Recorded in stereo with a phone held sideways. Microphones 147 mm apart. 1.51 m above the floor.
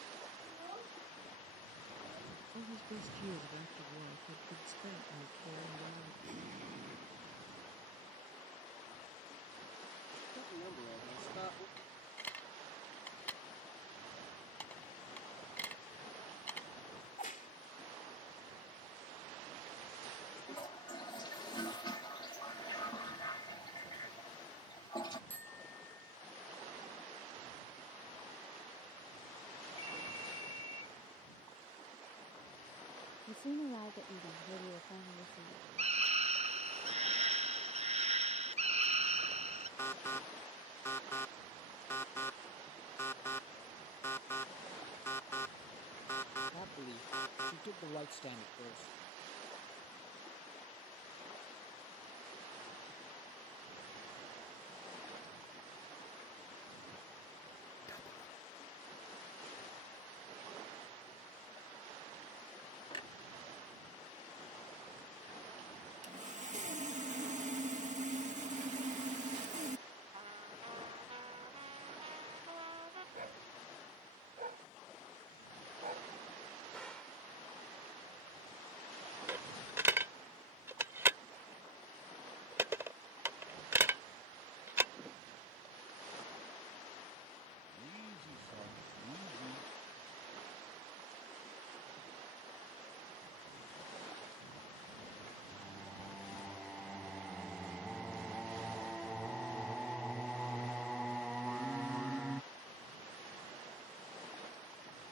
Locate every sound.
0.4 s a child speaking: 45° right (ahead or behind); by 2.4 s 70° right (ahead or behind)
2.5 s a woman speaking: 65° right (ahead or behind)
6.2 s an explosion: 65° right (ahead or behind)
10.3 s a man speaking: 40° left (ahead or behind)
11.8 s a dropped coin: 15° left (ahead or behind)
17.0 s a crack: 65° left (ahead or behind)
20.5 s a toilet flushing: 30° left (ahead or behind)
25.3 s a bicycle bell: 10° left (ahead or behind)
29.8 s a ringtone: 35° right (ahead or behind)
33.3 s a woman speaking: 35° left (ahead or behind)
35.8 s a scream: 50° right (ahead or behind)
39.8 s an alarm: 20° left (ahead or behind)
46.5 s a man speaking: 40° left (ahead or behind)
57.9 s whispering: 20° left (ahead or behind)
62.9 s a clunk: 35° left (ahead or behind)
66.0 s sawing: 60° right (ahead or behind)
70.1 s a trumpet: 45° right (ahead or behind)
73.2 s a dog barking: 75° right (ahead or behind)
76.7 s a gunshot: 5° left (ahead or behind)
79.3 s a dropped coin: 20° right (ahead or behind)
85.0 s a thud: centre (ahead or behind)
87.7 s a man speaking: 45° right (ahead or behind)
95.5 s singing: centre (ahead or behind)